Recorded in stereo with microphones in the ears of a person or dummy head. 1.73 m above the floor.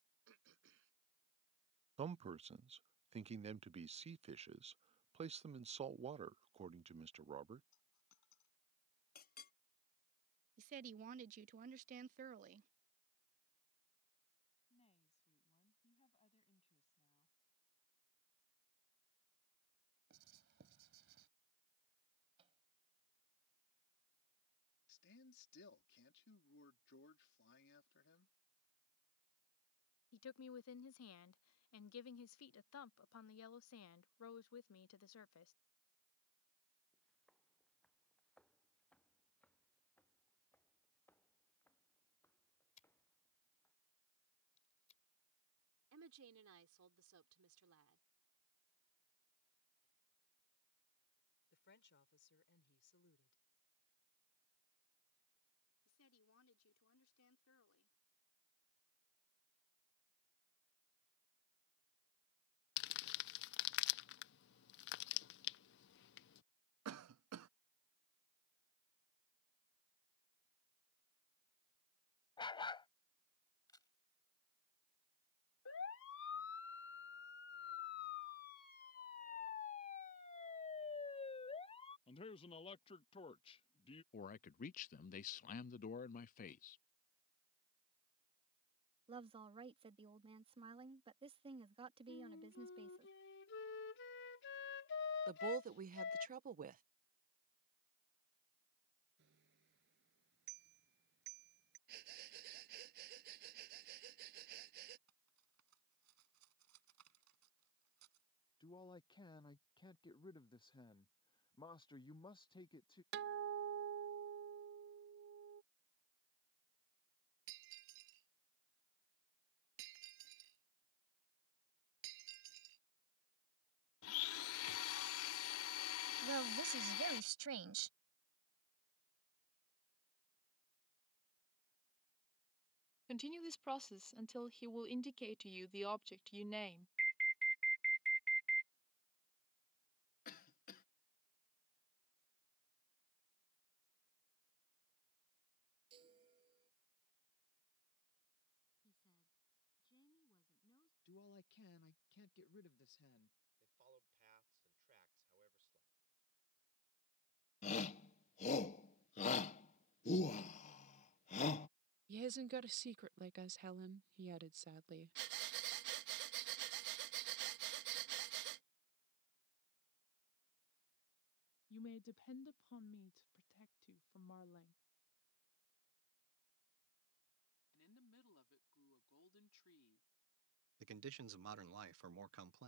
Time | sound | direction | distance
0.3 | throat clearing | 75° right (ahead or behind) | ?
2.0 | a man speaking | 30° right (ahead or behind) | ?
7.7 | a dropped coin | 70° left (ahead or behind) | ?
9.2 | a clink | 50° left (ahead or behind) | ?
10.6 | a woman speaking | 45° right (ahead or behind) | ?
14.7 | a woman speaking | 35° left (ahead or behind) | ?
20.1 | writing | 60° right (ahead or behind) | ?
22.4 | a microwave | 30° right (ahead or behind) | ?
24.9 | a man speaking | 65° left (ahead or behind) | ?
30.1 | a woman speaking | 80° left | ?
36.9 | footsteps | 5° left (ahead or behind) | ?
42.8 | scissors | 35° left (ahead or behind) | ?
45.9 | a woman speaking | 80° right | ?
51.5 | a woman speaking | 60° left (ahead or behind) | ?
55.9 | a woman speaking | 80° left | ?
62.8 | crumpling | 60° left (ahead or behind) | ?
66.8 | a cough | 85° right | ?
72.4 | a dog barking | 25° left (ahead or behind) | ?
73.7 | a camera shutter | 20° left (ahead or behind) | ?
75.7 | a siren | 75° left (ahead or behind) | ?
82.1 | a man speaking | 30° left (ahead or behind) | ?
84.1 | a man speaking | 40° left (ahead or behind) | ?
89.1 | a woman speaking | 25° right (ahead or behind) | ?
92.1 | a flute | 65° left (ahead or behind) | ?
95.3 | a woman speaking | 40° right (ahead or behind) | ?
99.2 | a bicycle bell | 60° right (ahead or behind) | ?
101.9 | breathing | 55° right (ahead or behind) | ?
105.1 | cutlery clinking | 85° right | ?
108.6 | a man speaking | 25° left (ahead or behind) | ?
113.1 | a guitar | 60° right (ahead or behind) | ?
117.5 | breaking glass | 70° right (ahead or behind) | ?
124.0 | a blender | 75° left (ahead or behind) | ?
126.2 | a woman speaking | 85° right | ?
133.1 | a woman speaking | centre (ahead or behind) | ?
137.0 | an alarm | centre (ahead or behind) | ?
140.2 | a cough | 45° left (ahead or behind) | ?
145.9 | a chime | 30° right (ahead or behind) | ?
148.8 | a woman speaking | 25° left (ahead or behind) | ?
151.1 | a man speaking | 60° left (ahead or behind) | ?
153.6 | a man speaking | 45° right (ahead or behind) | ?
157.6 | a shout | 35° left (ahead or behind) | ?
162.1 | a woman speaking | 50° right (ahead or behind) | ?
165.2 | breathing | 65° right (ahead or behind) | ?
171.7 | a woman speaking | 65° left (ahead or behind) | ?
177.7 | a woman speaking | 85° left | ?
180.8 | a man speaking | 75° right (ahead or behind) | ?